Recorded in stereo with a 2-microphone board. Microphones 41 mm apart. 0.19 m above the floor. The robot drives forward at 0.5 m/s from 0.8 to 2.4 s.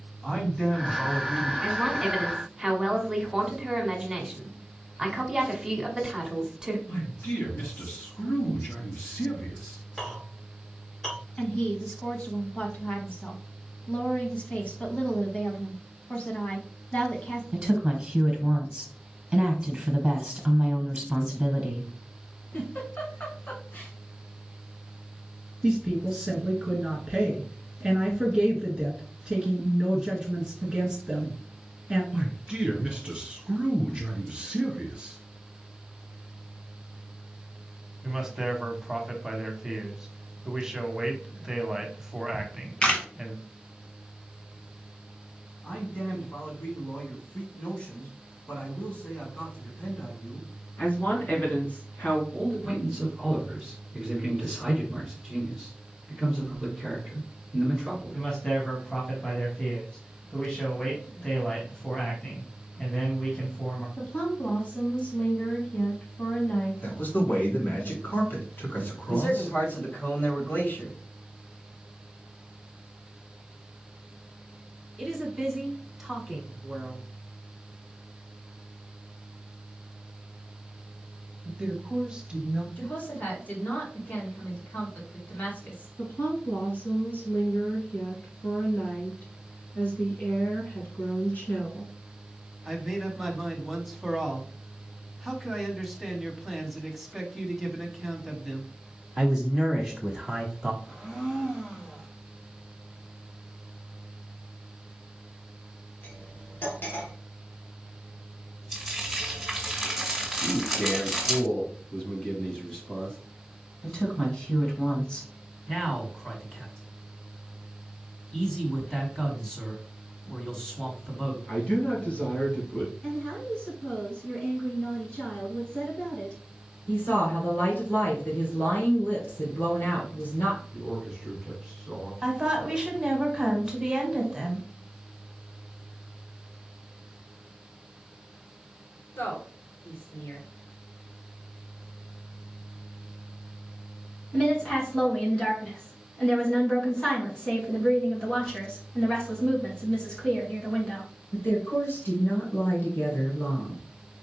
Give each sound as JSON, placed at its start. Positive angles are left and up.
{"t": 0.2, "sound": "a man speaking", "side_deg": 25, "distance_m": 2.5}
{"t": 1.6, "sound": "a woman speaking", "side_deg": -15, "distance_m": 1.5}
{"t": 6.9, "sound": "a man speaking", "side_deg": 55, "distance_m": 3.5}
{"t": 10.0, "sound": "a clink", "side_deg": 15, "distance_m": 2.5}
{"t": 11.4, "sound": "a woman speaking", "side_deg": 35, "distance_m": 1.2}
{"t": 17.5, "sound": "a woman speaking", "side_deg": -25, "distance_m": 1.8}
{"t": 22.5, "sound": "a giggle", "side_deg": 45, "distance_m": 1.3}
{"t": 25.6, "sound": "a woman speaking", "side_deg": -20, "distance_m": 3.0}
{"t": 32.1, "sound": "a man speaking", "side_deg": -25, "distance_m": 2.5}
{"t": 38.0, "sound": "a man speaking", "side_deg": -15, "distance_m": 1.0}
{"t": 42.3, "sound": "a camera shutter", "side_deg": 30, "distance_m": 1.3}
{"t": 45.6, "sound": "a man speaking", "side_deg": 35, "distance_m": 3.0}
{"t": 50.8, "sound": "a woman speaking", "side_deg": 45, "distance_m": 2.0}
{"t": 52.3, "sound": "a man speaking", "side_deg": 5, "distance_m": 3.0}
{"t": 58.1, "sound": "a man speaking", "side_deg": 20, "distance_m": 1.3}
{"t": 64.0, "sound": "a woman speaking", "side_deg": 35, "distance_m": 1.3}
{"t": 66.8, "sound": "a man speaking", "side_deg": 55, "distance_m": 1.9}
{"t": 69.1, "sound": "a man speaking", "side_deg": 45, "distance_m": 3.5}
{"t": 75.0, "sound": "a woman speaking", "side_deg": -5, "distance_m": 1.7}
{"t": 81.5, "sound": "a woman speaking", "side_deg": -25, "distance_m": 1.3}
{"t": 82.8, "sound": "a woman speaking", "side_deg": 50, "distance_m": 2.0}
{"t": 86.0, "sound": "a woman speaking", "side_deg": 50, "distance_m": 3.0}
{"t": 92.7, "sound": "a man speaking", "side_deg": 0, "distance_m": 1.2}
{"t": 99.2, "sound": "a man speaking", "side_deg": -5, "distance_m": 1.1}
{"t": 100.8, "sound": "a blender", "side_deg": 5, "distance_m": 2.5}
{"t": 106.0, "sound": "cutlery clinking", "side_deg": 55, "distance_m": 2.5}
{"t": 108.7, "sound": "frying", "side_deg": -5, "distance_m": 1.9}
{"t": 110.4, "sound": "a man speaking", "side_deg": 20, "distance_m": 1.8}
{"t": 113.8, "sound": "a woman speaking", "side_deg": 20, "distance_m": 2.0}
{"t": 115.7, "sound": "a man speaking", "side_deg": 15, "distance_m": 1.8}
{"t": 121.5, "sound": "a man speaking", "side_deg": 35, "distance_m": 2.5}
{"t": 123.0, "sound": "a woman speaking", "side_deg": 30, "distance_m": 2.5}
{"t": 126.9, "sound": "a woman speaking", "side_deg": 65, "distance_m": 2.5}
{"t": 130.7, "sound": "a man speaking", "side_deg": -10, "distance_m": 3.0}
{"t": 132.2, "sound": "a woman speaking", "side_deg": -20, "distance_m": 1.4}
{"t": 139.2, "sound": "a woman speaking", "side_deg": 70, "distance_m": 3.0}
{"t": 144.3, "sound": "a woman speaking", "side_deg": 25, "distance_m": 2.0}
{"t": 151.3, "sound": "a woman speaking", "side_deg": 60, "distance_m": 2.5}